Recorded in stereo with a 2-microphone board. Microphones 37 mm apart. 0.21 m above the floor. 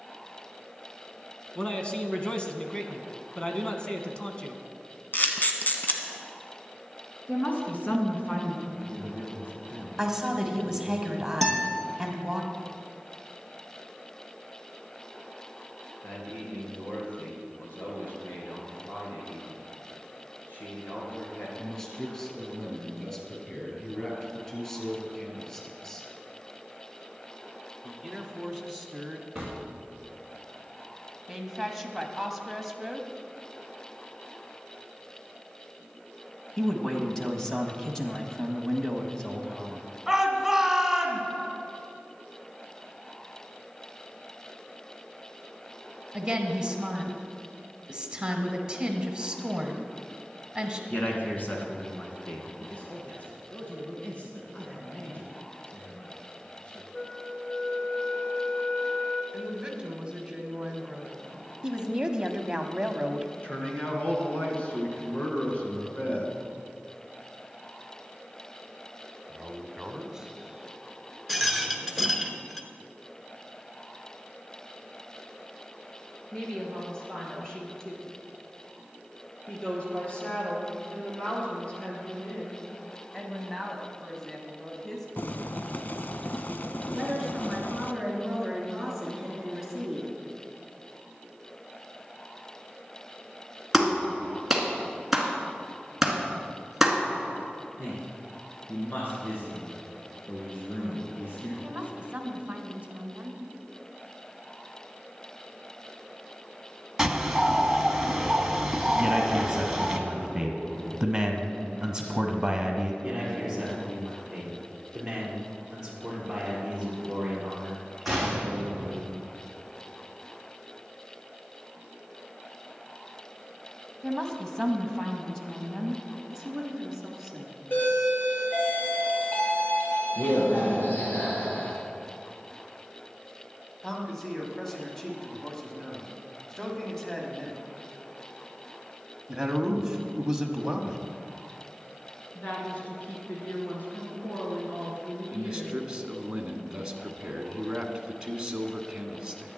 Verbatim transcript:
What I have seen rejoices me greatly, but I do not say it to taunt you. There must be some refinement. I saw that he was haggard-eyed and walked. That evening Dorothy was always made on Friday evening. She held her head. In the strips of linen thus prepared, he wrapped the two silver candlesticks. The inner forces stirred. Manufactured by Oscar S. Road. He would wait until he saw the kitchen light from the window of his old home. Again he smiled, this time with a tinge of scorn. And yet I fear such will be my fate. This forecast, Dorothy will insist that I have made and the victim was a genuine brother. He was near the Underground Railroad. Turning out all the lights so he could murder us in our bed. Howard Cards? Maybe a long spinal sheep too. He goes by saddle, and the mountains have been in. Edwin Mallet, for example, wrote his book. Letters from my father and mother in Lawson had been received. Hey, you must visit me. The witch's room is here. There must be some refinement among them. Yet I fear such will be my fate. The man, unsupported by ideas. Yet I fear such will be my fate. The man, unsupported by ideas of glory and honor. There must be some refinement among them, as he would have himself said. Tom could see her pressing her cheek to the horse's nose, stroking its head and neck. It had a roof. It was a dwelling. That was to keep the dear ones from quarreling all through the years. In the strips of linen thus prepared, he wrapped the two silver candlesticks.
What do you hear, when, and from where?
1.6 s a man speaking: 25° left (ahead or behind), 1.4 m
5.1 s a camera shutter: 55° left (ahead or behind), 1.3 m
7.3 s a woman speaking: 50° left (ahead or behind), 2.5 m
8.7 s a man speaking: 45° left (ahead or behind), 2 m
10.0 s a woman speaking: 10° right (ahead or behind), 1.5 m
11.4 s a guitar: centre (ahead or behind), 3 m
16.0 s a man speaking: 65° left (ahead or behind), 3.5 m
21.6 s a man speaking: 25° left (ahead or behind), 4 m
27.8 s a man speaking: 10° left (ahead or behind), 1.3 m
29.4 s a thud: centre (ahead or behind), 5.5 m
31.3 s a woman speaking: centre (ahead or behind), 1.3 m
36.6 s a man speaking: 10° left (ahead or behind), 1.4 m
40.1 s a shout: 5° right (ahead or behind), 2.0 m
46.1 s a woman speaking: 15° right (ahead or behind), 1.3 m
50.9 s a man speaking: 55° left (ahead or behind), 2.5 m
52.6 s a man speaking: 40° left (ahead or behind), 2 m
56.9 s a flute: 35° left (ahead or behind), 1.4 m
59.3 s a woman speaking: 20° right (ahead or behind), 1.4 m
61.6 s a woman speaking: 20° right (ahead or behind), 1.0 m
63.4 s a man speaking: 35° left (ahead or behind), 3 m
69.3 s a man speaking: 15° right (ahead or behind), 1.2 m
71.3 s a rattle: 5° left (ahead or behind), 1.3 m
76.3 s a woman speaking: 15° left (ahead or behind), 3.5 m
79.5 s a woman speaking: 30° left (ahead or behind), 4.5 m
83.1 s a woman speaking: 10° left (ahead or behind), 1.8 m
85.2 s boiling: 60° left (ahead or behind), 0.5 m
86.9 s a woman speaking: 10° right (ahead or behind), 3 m
93.7 s a clap: 10° right (ahead or behind), 2 m
97.8 s a man speaking: 65° left (ahead or behind), 3 m
101.6 s a woman speaking: 30° right (ahead or behind), 1.4 m
107.0 s a bird: 15° right (ahead or behind), 1.4 m
109.0 s a man speaking: 15° right (ahead or behind), 1.4 m
113.0 s a man speaking: 15° right (ahead or behind), 5.5 m
118.0 s a gunshot: 5° right (ahead or behind), 5.5 m
124.0 s a woman speaking: 10° left (ahead or behind), 1.4 m
126.3 s a woman speaking: 15° right (ahead or behind), 2.5 m
127.7 s a doorbell: 65° left (ahead or behind), 5 m
133.8 s a man speaking: 15° left (ahead or behind), 1.6 m
139.3 s a man speaking: 15° right (ahead or behind), 1.3 m
142.3 s a woman speaking: 45° left (ahead or behind), 3 m
145.3 s a man speaking: 25° right (ahead or behind), 1.7 m